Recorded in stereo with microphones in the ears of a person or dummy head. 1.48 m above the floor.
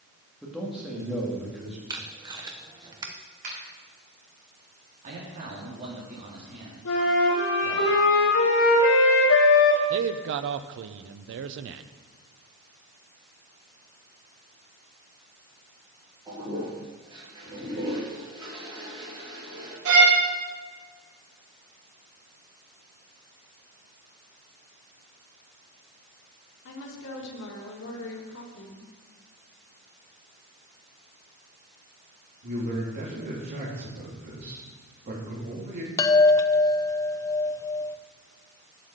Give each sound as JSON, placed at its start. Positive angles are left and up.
{"t": 0.4, "sound": "a man speaking", "side_deg": 0, "distance_m": 2.0}
{"t": 1.9, "sound": "tape being pulled", "side_deg": -20, "distance_m": 0.9}
{"t": 3.4, "sound": "a finger snap", "side_deg": -45, "distance_m": 6.0}
{"t": 5.0, "sound": "a man speaking", "side_deg": -40, "distance_m": 3.5}
{"t": 6.8, "sound": "a flute", "side_deg": 65, "distance_m": 2.5}
{"t": 9.9, "sound": "a man speaking", "side_deg": -70, "distance_m": 0.6}
{"t": 16.3, "sound": "a toilet flushing", "side_deg": -20, "distance_m": 5.0}
{"t": 19.9, "sound": "a violin", "side_deg": -85, "distance_m": 4.0}
{"t": 26.6, "sound": "a woman speaking", "side_deg": 65, "distance_m": 2.0}
{"t": 32.4, "sound": "a man speaking", "side_deg": -45, "distance_m": 3.5}
{"t": 36.0, "sound": "a chime", "side_deg": 15, "distance_m": 0.6}